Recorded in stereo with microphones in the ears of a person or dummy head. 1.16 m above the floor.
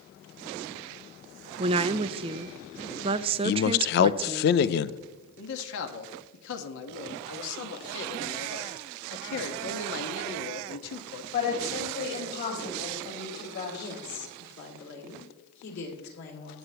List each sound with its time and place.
1.6 s a woman speaking: 30° right (ahead or behind), 0.6 m
3.4 s a man speaking: 50° left (ahead or behind), 0.6 m
5.4 s a man speaking: 70° left (ahead or behind), 1.7 m
11.3 s a woman speaking: 60° left (ahead or behind), 5.5 m
13.8 s a woman speaking: 70° left (ahead or behind), 3 m